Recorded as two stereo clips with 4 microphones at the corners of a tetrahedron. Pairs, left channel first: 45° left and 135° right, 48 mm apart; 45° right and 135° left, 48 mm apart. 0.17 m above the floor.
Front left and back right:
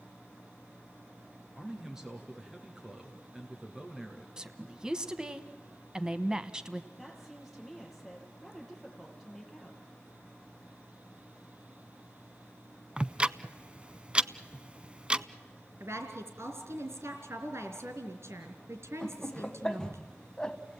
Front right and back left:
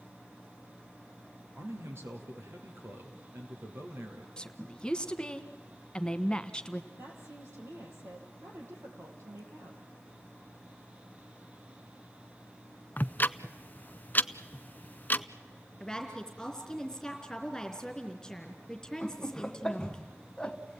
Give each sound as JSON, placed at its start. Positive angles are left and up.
{"t": 1.6, "sound": "a man speaking", "azimuth_deg": 145, "distance_m": 3.5}
{"t": 4.4, "sound": "a woman speaking", "azimuth_deg": -80, "distance_m": 1.1}
{"t": 7.0, "sound": "a woman speaking", "azimuth_deg": 135, "distance_m": 5.5}
{"t": 13.0, "sound": "ticking", "azimuth_deg": -70, "distance_m": 0.5}
{"t": 15.8, "sound": "a woman speaking", "azimuth_deg": -120, "distance_m": 3.5}
{"t": 19.0, "sound": "laughter", "azimuth_deg": -5, "distance_m": 1.1}